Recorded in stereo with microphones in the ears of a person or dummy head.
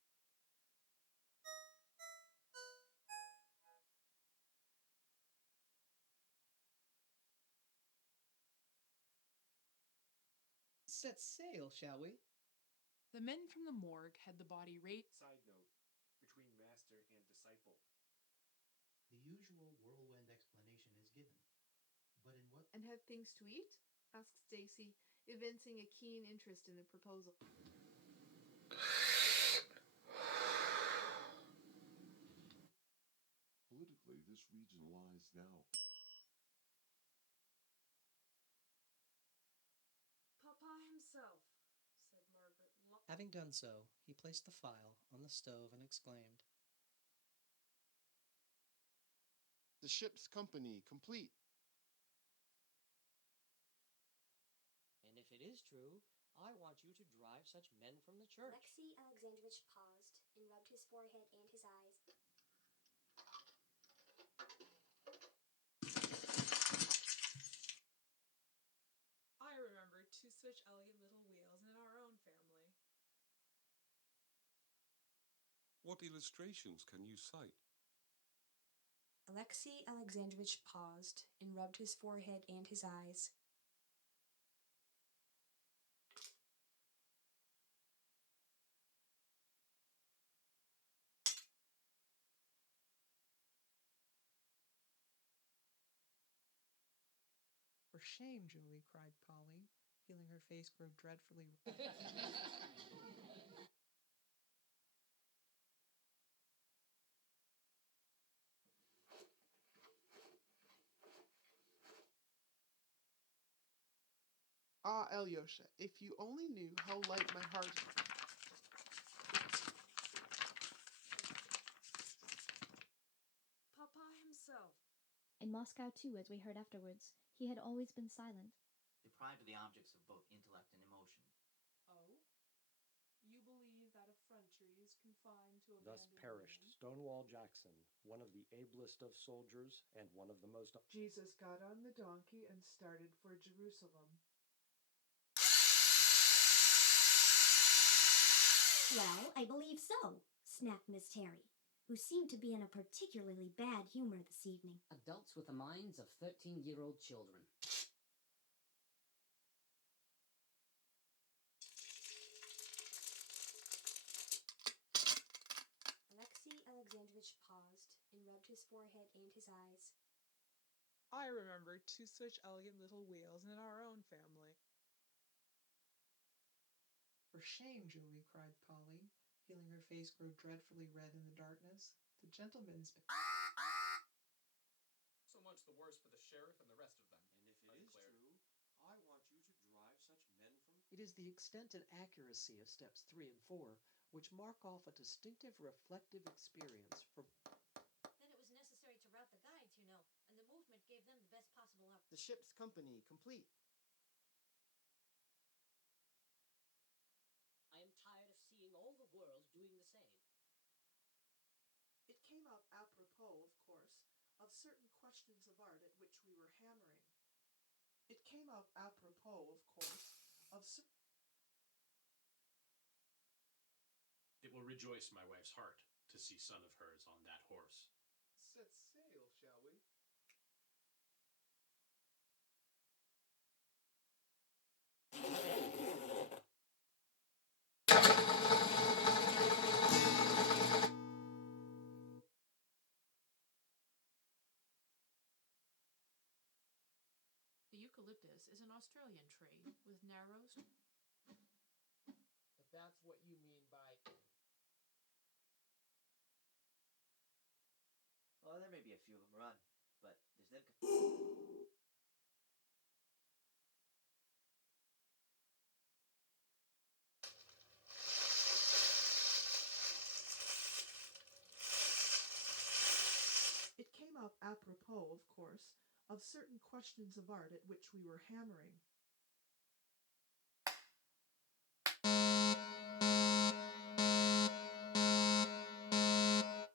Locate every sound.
1.4 s a ringtone: 60° right (ahead or behind), 1.9 m
10.9 s a man speaking: 40° right (ahead or behind), 1.6 m
13.1 s a woman speaking: 65° left (ahead or behind), 0.7 m
15.1 s a man speaking: 80° right, 4.5 m
19.1 s a man speaking: 55° right (ahead or behind), 4.5 m
22.7 s a woman speaking: 15° left (ahead or behind), 1.0 m
27.4 s breathing: 55° right (ahead or behind), 0.9 m
33.7 s a man speaking: 55° right (ahead or behind), 1.3 m
35.7 s a bell: 55° right (ahead or behind), 0.7 m
40.4 s a woman speaking: 85° right, 4.5 m
43.1 s a man speaking: 40° right (ahead or behind), 0.9 m
49.8 s a man speaking: 50° right (ahead or behind), 0.5 m
55.0 s a man speaking: 35° right (ahead or behind), 1.2 m
58.4 s a woman speaking: 75° right (ahead or behind), 3.5 m
62.1 s a dropped coin: 40° right (ahead or behind), 3 m
65.8 s crumpling: 75° left (ahead or behind), 1.2 m
69.4 s a woman speaking: 70° right (ahead or behind), 3 m
75.8 s a man speaking: 80° right, 0.6 m
79.3 s a woman speaking: 75° right (ahead or behind), 1.6 m
86.1 s crushing: 65° right (ahead or behind), 1.8 m
91.3 s breaking glass: 80° right, 4 m
97.9 s a woman speaking: 50° left (ahead or behind), 0.6 m
101.7 s laughter: 30° right (ahead or behind), 0.6 m
108.7 s a drawer: 60° right (ahead or behind), 3.5 m
114.8 s a woman speaking: 20° right (ahead or behind), 0.8 m
116.8 s a rattle: 80° left, 0.6 m
123.7 s a woman speaking: 80° left, 1.4 m
125.4 s a woman speaking: 10° left (ahead or behind), 0.5 m
129.0 s a man speaking: 45° right (ahead or behind), 3.5 m
131.9 s a woman speaking: 55° right (ahead or behind), 3 m
135.8 s a man speaking: 15° right (ahead or behind), 0.9 m
140.9 s a woman speaking: 20° right (ahead or behind), 2.5 m
145.4 s a drill: 55° left (ahead or behind), 2 m
148.9 s a woman speaking: 55° left (ahead or behind), 1.3 m
154.9 s a man speaking: 15° left (ahead or behind), 1.0 m
157.6 s tape being pulled: 65° right (ahead or behind), 3 m
161.6 s frying: 60° left (ahead or behind), 1.8 m
164.5 s crushing: 20° right (ahead or behind), 0.7 m
166.1 s a woman speaking: 60° right (ahead or behind), 3.5 m
171.1 s a woman speaking: 20° left (ahead or behind), 0.7 m
177.3 s a woman speaking: 40° right (ahead or behind), 3 m
183.1 s an alarm: 10° left (ahead or behind), 1.5 m
185.3 s a man speaking: 60° left (ahead or behind), 2 m
187.3 s a man speaking: 60° right (ahead or behind), 4 m
190.9 s a man speaking: 20° left (ahead or behind), 1.5 m
196.3 s tapping: 55° right (ahead or behind), 1.1 m
198.2 s a woman speaking: 80° right, 3.5 m
202.1 s a man speaking: 70° left (ahead or behind), 1.2 m
207.7 s a man speaking: 85° right, 4 m
212.1 s a woman speaking: 75° right (ahead or behind), 4 m
218.1 s a woman speaking: 35° right (ahead or behind), 3 m
219.8 s dishes clattering: 45° right (ahead or behind), 3 m
224.4 s a man speaking: 75° right (ahead or behind), 3.5 m
228.4 s a man speaking: 85° right, 4 m
230.3 s a finger snap: 40° right (ahead or behind), 3.5 m
235.1 s a zipper: 40° left (ahead or behind), 0.7 m
237.9 s a drill: 25° left (ahead or behind), 1.3 m
239.9 s a guitar: 75° left (ahead or behind), 0.8 m
247.7 s a woman speaking: 80° right, 1.6 m
249.6 s a whoosh: 65° right (ahead or behind), 1.7 m
252.6 s a woman speaking: 25° left (ahead or behind), 1.7 m
254.1 s a cupboard door: 60° right (ahead or behind), 4.5 m
258.4 s a man speaking: 60° right (ahead or behind), 2.5 m
260.8 s a shout: 70° left (ahead or behind), 1.1 m
267.2 s crumpling: 5° right (ahead or behind), 3 m
273.8 s a woman speaking: 65° right (ahead or behind), 1.2 m
280.7 s a clap: 15° right (ahead or behind), 1.1 m
282.0 s a fire alarm: 20° left (ahead or behind), 1.1 m